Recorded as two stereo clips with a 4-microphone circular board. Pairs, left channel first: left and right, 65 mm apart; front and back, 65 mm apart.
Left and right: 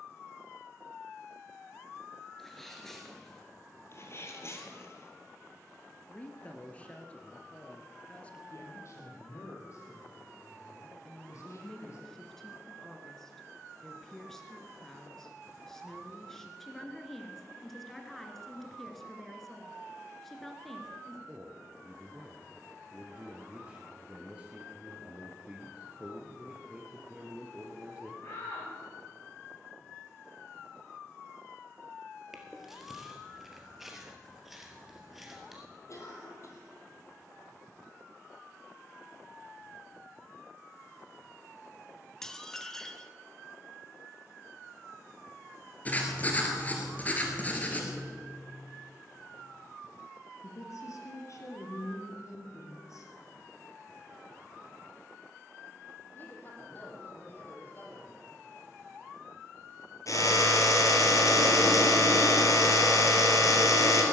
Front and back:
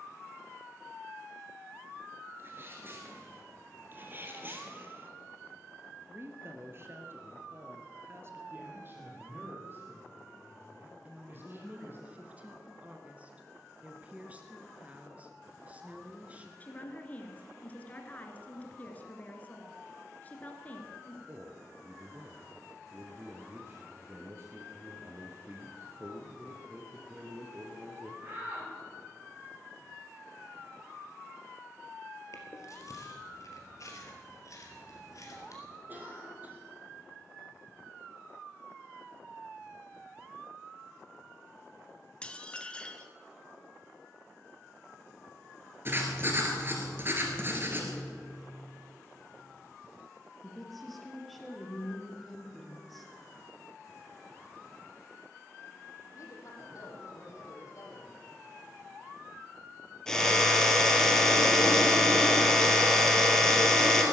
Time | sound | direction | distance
2.4 | a sneeze | 175° left | 1.6 m
3.9 | a sneeze | 130° left | 2.5 m
6.1 | a woman speaking | 150° left | 1.8 m
8.5 | a man speaking | 125° left | 3.5 m
11.1 | a woman speaking | 160° left | 1.3 m
16.6 | a woman speaking | 10° left | 1.8 m
21.3 | a man speaking | 155° right | 1.7 m
28.2 | a shout | 125° left | 6 m
32.3 | chewing | 5° right | 2.5 m
35.9 | a cough | 120° left | 3.5 m
42.2 | dishes clattering | 30° left | 0.9 m
45.9 | writing | 145° left | 2.5 m
50.4 | a woman speaking | 90° left | 2.5 m
56.1 | a woman speaking | 35° left | 4.5 m
60.1 | a drill | 80° left | 2.5 m